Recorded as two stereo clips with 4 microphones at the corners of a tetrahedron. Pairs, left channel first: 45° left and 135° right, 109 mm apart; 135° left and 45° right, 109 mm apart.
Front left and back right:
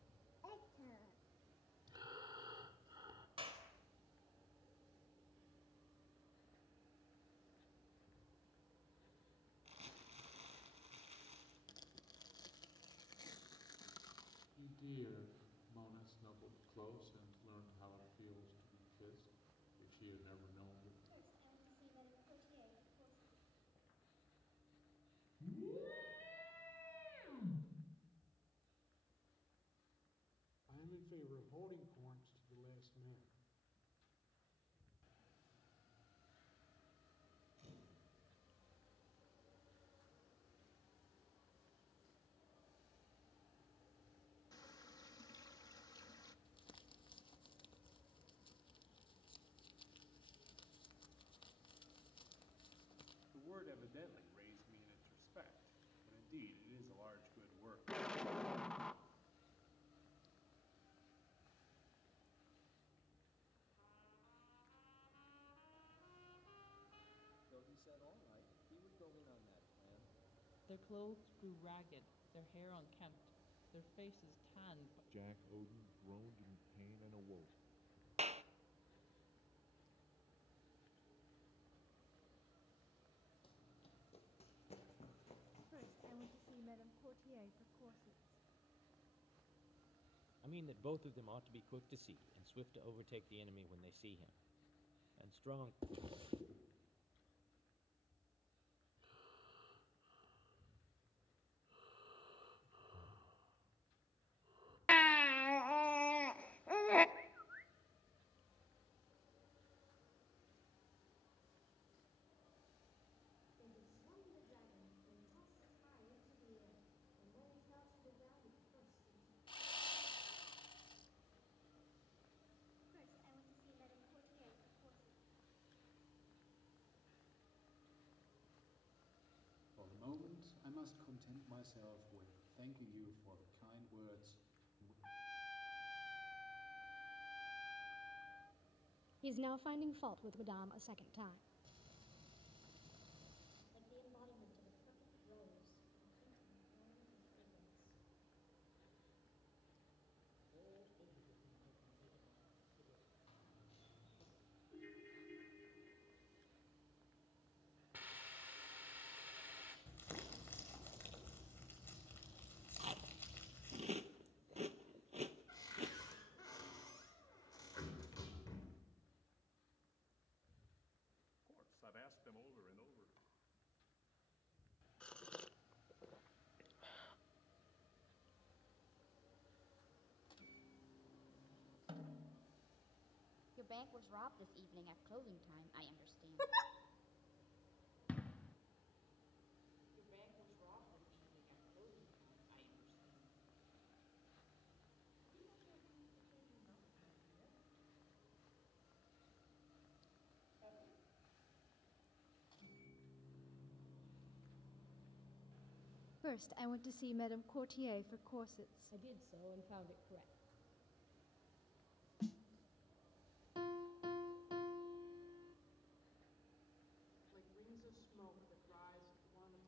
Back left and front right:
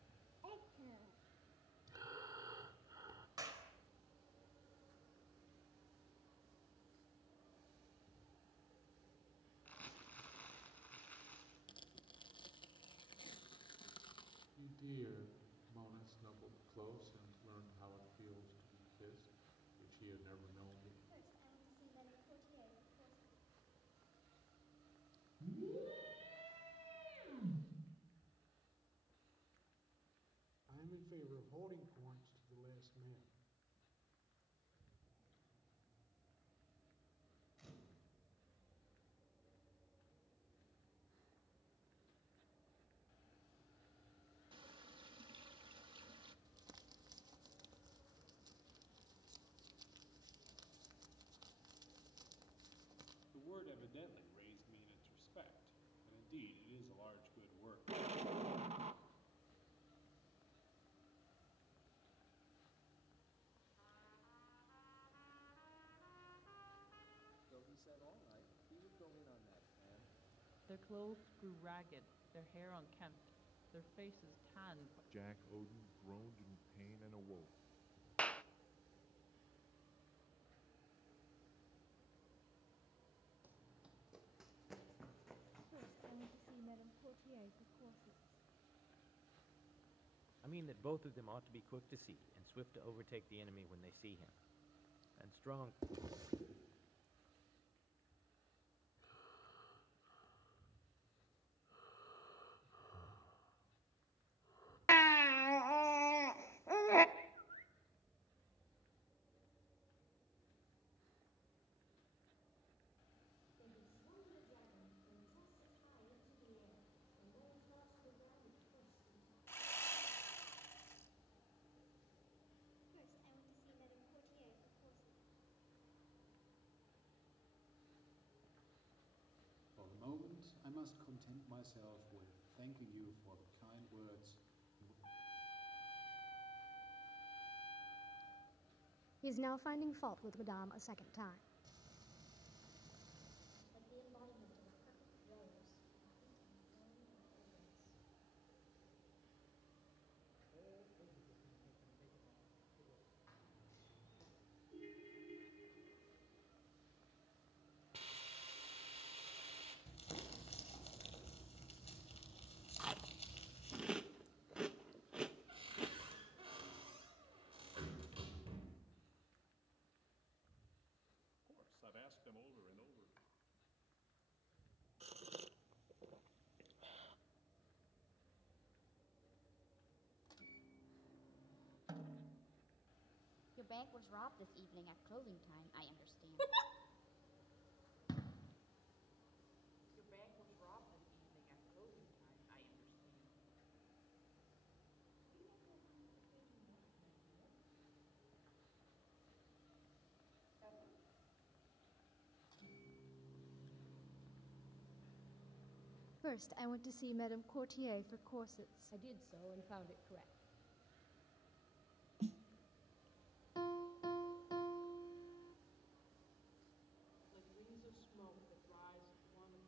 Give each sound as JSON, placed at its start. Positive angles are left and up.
{"t": 0.4, "sound": "a child speaking", "azimuth_deg": -15, "distance_m": 0.6}
{"t": 1.9, "sound": "breathing", "azimuth_deg": -95, "distance_m": 1.5}
{"t": 3.4, "sound": "a clap", "azimuth_deg": -100, "distance_m": 5.0}
{"t": 9.7, "sound": "crumpling", "azimuth_deg": -150, "distance_m": 5.0}
{"t": 11.7, "sound": "tearing paper", "azimuth_deg": 95, "distance_m": 1.2}
{"t": 14.6, "sound": "a man speaking", "azimuth_deg": 5, "distance_m": 3.5}
{"t": 21.1, "sound": "a woman speaking", "azimuth_deg": -100, "distance_m": 7.0}
{"t": 25.4, "sound": "a scream", "azimuth_deg": -25, "distance_m": 8.5}
{"t": 30.7, "sound": "a man speaking", "azimuth_deg": 5, "distance_m": 3.5}
{"t": 37.6, "sound": "a camera shutter", "azimuth_deg": -135, "distance_m": 6.0}
{"t": 44.5, "sound": "a running tap", "azimuth_deg": -10, "distance_m": 1.3}
{"t": 46.5, "sound": "crumpling", "azimuth_deg": 5, "distance_m": 1.3}
{"t": 53.3, "sound": "a man speaking", "azimuth_deg": 160, "distance_m": 3.0}
{"t": 57.9, "sound": "an explosion", "azimuth_deg": -40, "distance_m": 1.4}
{"t": 63.8, "sound": "a trumpet", "azimuth_deg": 70, "distance_m": 5.5}
{"t": 67.5, "sound": "a man speaking", "azimuth_deg": 85, "distance_m": 2.0}
{"t": 70.7, "sound": "a woman speaking", "azimuth_deg": 30, "distance_m": 1.1}
{"t": 75.1, "sound": "a man speaking", "azimuth_deg": -130, "distance_m": 0.6}
{"t": 78.2, "sound": "a clap", "azimuth_deg": -145, "distance_m": 0.6}
{"t": 83.4, "sound": "running footsteps", "azimuth_deg": 25, "distance_m": 2.5}
{"t": 85.7, "sound": "a woman speaking", "azimuth_deg": -70, "distance_m": 1.1}
{"t": 90.4, "sound": "a man speaking", "azimuth_deg": -115, "distance_m": 0.5}
{"t": 95.8, "sound": "a zipper", "azimuth_deg": -100, "distance_m": 1.9}
{"t": 99.0, "sound": "breathing", "azimuth_deg": -170, "distance_m": 2.5}
{"t": 104.9, "sound": "a baby crying", "azimuth_deg": 105, "distance_m": 0.8}
{"t": 107.2, "sound": "a bird", "azimuth_deg": 150, "distance_m": 1.3}
{"t": 113.6, "sound": "a woman speaking", "azimuth_deg": 110, "distance_m": 6.5}
{"t": 119.5, "sound": "sawing", "azimuth_deg": 70, "distance_m": 1.1}
{"t": 122.9, "sound": "a woman speaking", "azimuth_deg": 150, "distance_m": 5.0}
{"t": 129.8, "sound": "a man speaking", "azimuth_deg": -90, "distance_m": 3.5}
{"t": 135.0, "sound": "a trumpet", "azimuth_deg": 135, "distance_m": 0.6}
{"t": 139.2, "sound": "a woman speaking", "azimuth_deg": -165, "distance_m": 0.6}
{"t": 141.6, "sound": "frying", "azimuth_deg": -95, "distance_m": 4.0}
{"t": 143.7, "sound": "a woman speaking", "azimuth_deg": 80, "distance_m": 6.5}
{"t": 150.4, "sound": "a man speaking", "azimuth_deg": -115, "distance_m": 4.5}
{"t": 153.3, "sound": "running footsteps", "azimuth_deg": 65, "distance_m": 9.5}
{"t": 154.7, "sound": "a ringtone", "azimuth_deg": -30, "distance_m": 7.0}
{"t": 157.9, "sound": "a hiss", "azimuth_deg": -60, "distance_m": 4.5}
{"t": 159.9, "sound": "crumpling", "azimuth_deg": 115, "distance_m": 6.5}
{"t": 162.8, "sound": "chewing", "azimuth_deg": -130, "distance_m": 1.2}
{"t": 165.5, "sound": "a cupboard door", "azimuth_deg": -10, "distance_m": 6.0}
{"t": 171.5, "sound": "a man speaking", "azimuth_deg": -20, "distance_m": 2.5}
{"t": 173.2, "sound": "chopping", "azimuth_deg": 55, "distance_m": 6.0}
{"t": 175.0, "sound": "a gasp", "azimuth_deg": -35, "distance_m": 0.6}
{"t": 180.2, "sound": "a microwave", "azimuth_deg": 85, "distance_m": 2.0}
{"t": 181.9, "sound": "a snare drum", "azimuth_deg": -95, "distance_m": 4.0}
{"t": 183.6, "sound": "a woman speaking", "azimuth_deg": 180, "distance_m": 1.4}
{"t": 186.4, "sound": "a giggle", "azimuth_deg": 105, "distance_m": 0.8}
{"t": 188.1, "sound": "an explosion", "azimuth_deg": 115, "distance_m": 0.5}
{"t": 190.0, "sound": "a woman speaking", "azimuth_deg": -150, "distance_m": 5.5}
{"t": 195.2, "sound": "a woman speaking", "azimuth_deg": -30, "distance_m": 7.5}
{"t": 200.6, "sound": "a drawer", "azimuth_deg": -110, "distance_m": 5.0}
{"t": 202.5, "sound": "a microwave", "azimuth_deg": 85, "distance_m": 9.5}
{"t": 206.2, "sound": "a woman speaking", "azimuth_deg": 90, "distance_m": 0.7}
{"t": 208.9, "sound": "a woman speaking", "azimuth_deg": -140, "distance_m": 1.1}
{"t": 212.2, "sound": "a snare drum", "azimuth_deg": -45, "distance_m": 0.7}
{"t": 213.6, "sound": "a piano", "azimuth_deg": 180, "distance_m": 1.0}
{"t": 217.3, "sound": "a woman speaking", "azimuth_deg": 100, "distance_m": 5.5}